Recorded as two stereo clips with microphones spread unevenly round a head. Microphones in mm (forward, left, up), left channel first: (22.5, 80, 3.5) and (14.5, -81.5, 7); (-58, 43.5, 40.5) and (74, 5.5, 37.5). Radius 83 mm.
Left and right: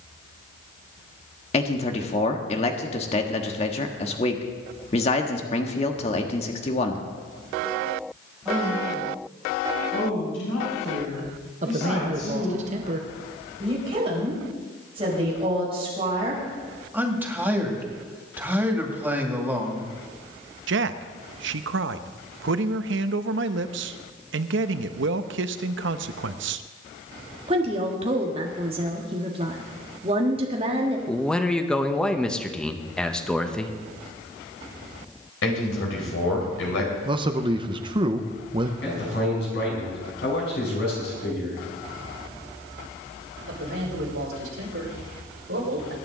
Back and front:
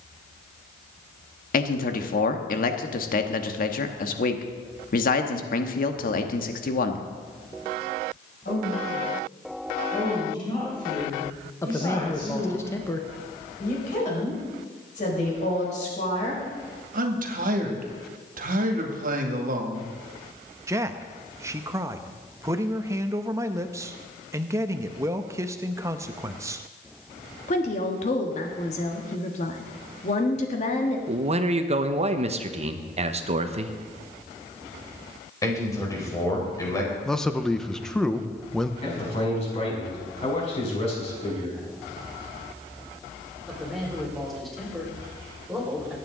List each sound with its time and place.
1.5 s a man speaking: 145° left, 1.3 m
8.4 s a woman speaking: 170° right, 6.5 m
9.9 s a woman speaking: 105° left, 7 m
11.6 s a man speaking: 130° right, 1.0 m
13.6 s a woman speaking: 155° right, 5 m
16.9 s a man speaking: 15° right, 2 m
20.7 s a man speaking: 85° right, 0.8 m
27.5 s a woman speaking: 150° right, 1.6 m
31.1 s a man speaking: 5° left, 1.1 m
35.4 s a man speaking: 100° left, 4.5 m
37.0 s a man speaking: 110° right, 0.8 m
38.8 s a man speaking: 120° left, 6.5 m
43.5 s a man speaking: 105° right, 4 m